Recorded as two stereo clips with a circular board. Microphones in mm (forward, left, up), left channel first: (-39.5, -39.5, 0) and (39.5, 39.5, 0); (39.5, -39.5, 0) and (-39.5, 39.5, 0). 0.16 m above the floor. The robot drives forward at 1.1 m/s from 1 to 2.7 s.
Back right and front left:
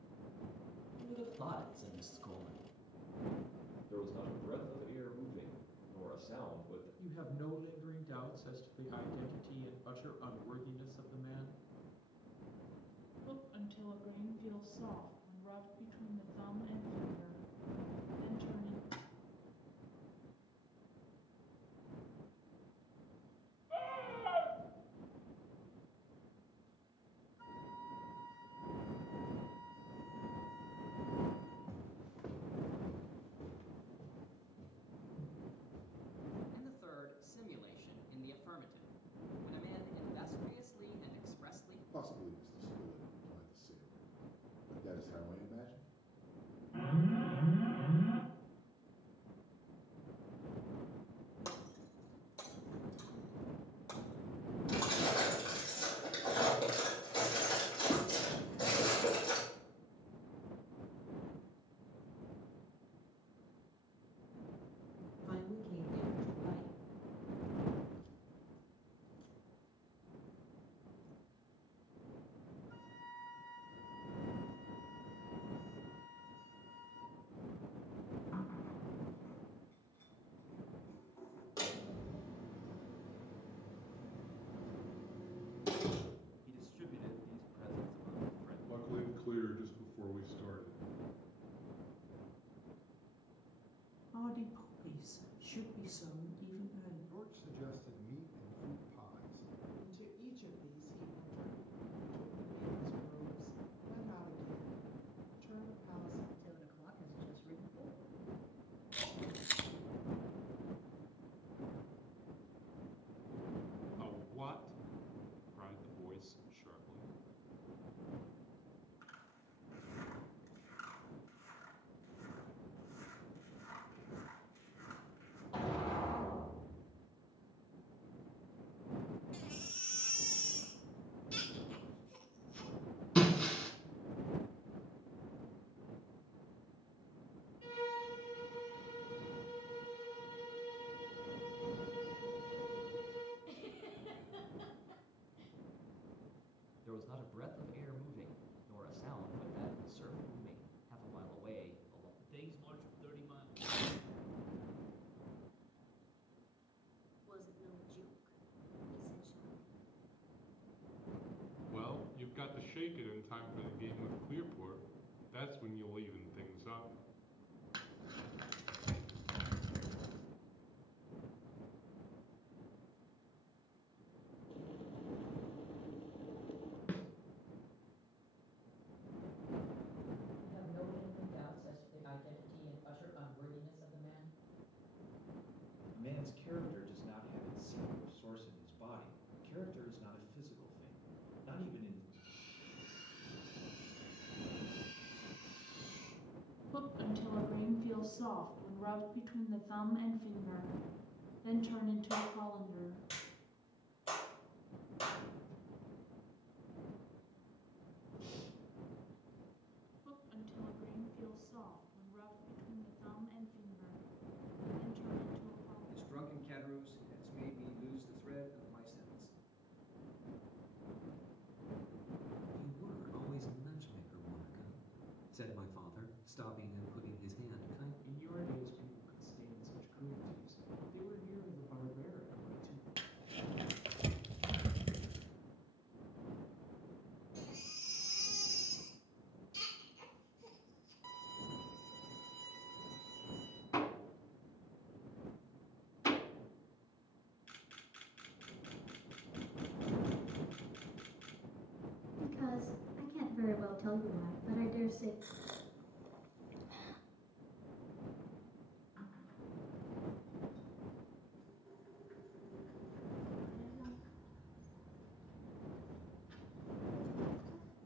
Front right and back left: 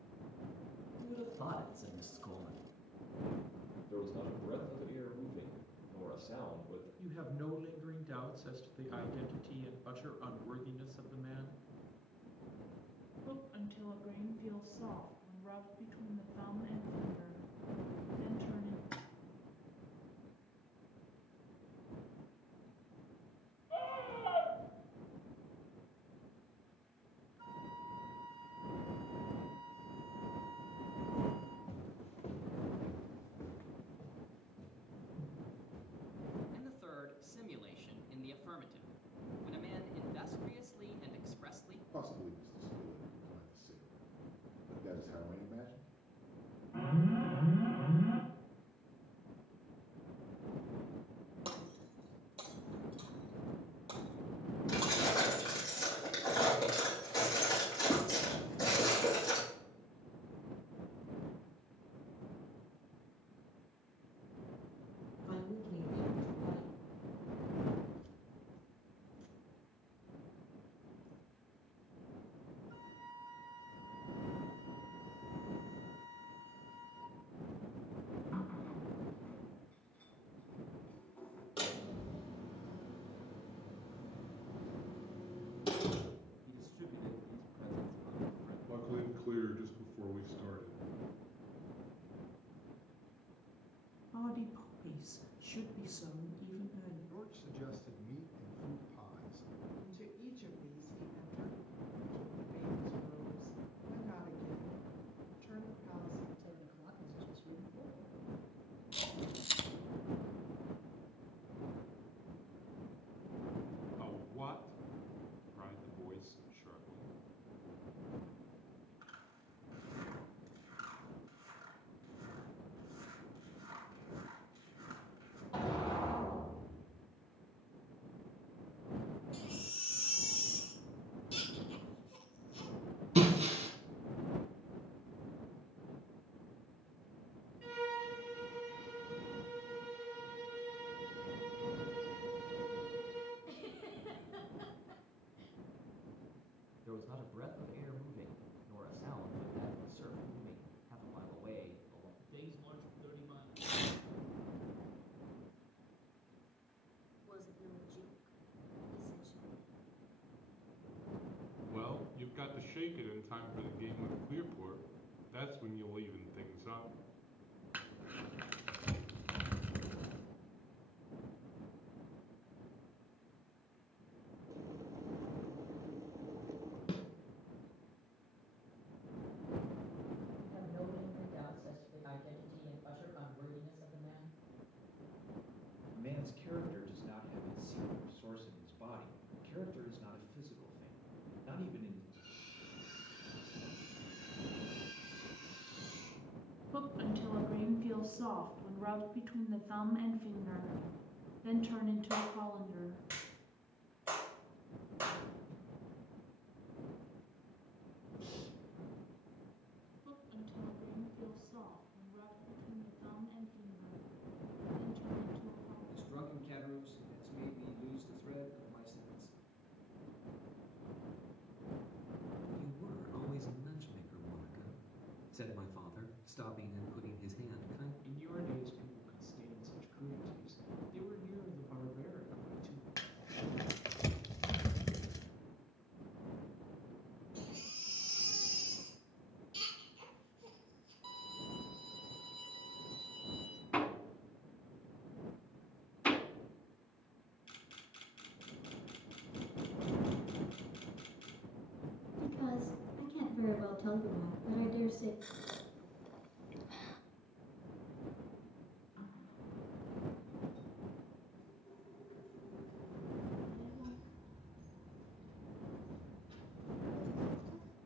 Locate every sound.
1.0 s a man speaking: 10° left, 2.5 m; by 2.6 s 50° left, 1.1 m
3.9 s a man speaking: 90° right, 3.5 m
7.0 s a woman speaking: 145° right, 1.5 m
13.3 s a woman speaking: 110° right, 1.8 m
18.9 s a splash: 125° right, 1.2 m
23.7 s a scream: 60° right, 3 m
27.4 s a flute: 170° left, 2 m
31.7 s footsteps: 15° right, 1.7 m; by 36.4 s 140° right, 6.5 m
36.5 s a man speaking: 140° right, 1.1 m
41.9 s a man speaking: 150° right, 4 m
46.7 s an alarm: 105° right, 5 m
51.5 s breaking glass: 170° left, 2 m
54.7 s keys jangling: 95° right, 5 m
65.2 s a woman speaking: 45° right, 2.5 m
67.9 s keys jangling: 145° right, 1.3 m
72.7 s a flute: 175° left, 2.5 m
78.3 s a running tap: 105° right, 0.7 m
81.6 s a door slam: 80° right, 4 m
86.5 s a man speaking: 125° left, 1.3 m
88.7 s a man speaking: 170° right, 2 m
94.1 s a woman speaking: 90° right, 1.5 m
97.1 s a man speaking: 15° left, 1.1 m
99.8 s a woman speaking: 120° right, 2.5 m
106.4 s a man speaking: 155° left, 2.5 m
108.9 s a camera shutter: 60° right, 0.8 m
114.0 s a man speaking: 45° right, 1.0 m
119.0 s a zipper: 175° left, 2.5 m
125.5 s an explosion: 95° right, 3.5 m
129.3 s a baby crying: 60° right, 1.3 m
133.2 s breaking glass: 145° left, 2.0 m
137.6 s a violin: 150° right, 3.5 m
143.5 s a giggle: 110° right, 2.5 m
146.8 s a man speaking: 125° left, 1.0 m
152.2 s a man speaking: 140° left, 1.9 m
153.6 s tearing paper: 55° right, 0.8 m
157.3 s a woman speaking: 55° right, 1.5 m
161.7 s a man speaking: 170° left, 1.1 m
167.7 s crumpling: 65° left, 0.6 m
174.5 s boiling: 165° right, 0.8 m
176.9 s a snare drum: 65° right, 0.8 m
180.4 s a woman speaking: 160° right, 4 m
185.9 s a man speaking: 155° right, 3 m
192.1 s cutlery clinking: 95° right, 4 m
196.7 s a woman speaking: 155° right, 1.5 m
202.1 s a clap: 155° right, 4.5 m
205.5 s a whoosh: 170° right, 1.4 m
208.2 s breathing: 85° right, 4 m
210.1 s a woman speaking: 140° left, 1.8 m
215.9 s a man speaking: 55° right, 2 m
222.5 s a man speaking: 90° right, 1.7 m
228.0 s a man speaking: 125° right, 1.3 m
233.0 s crumpling: 15° left, 0.7 m
237.3 s a baby crying: 175° left, 2.5 m
241.0 s a violin: 160° left, 1.3 m
243.7 s hammering: 115° right, 0.7 m
247.5 s a camera shutter: 60° right, 1.3 m
252.2 s a woman speaking: 20° right, 2.5 m
255.2 s a gasp: 25° left, 0.7 m
259.0 s a running tap: 50° right, 1.3 m
263.2 s a child speaking: 125° left, 1.3 m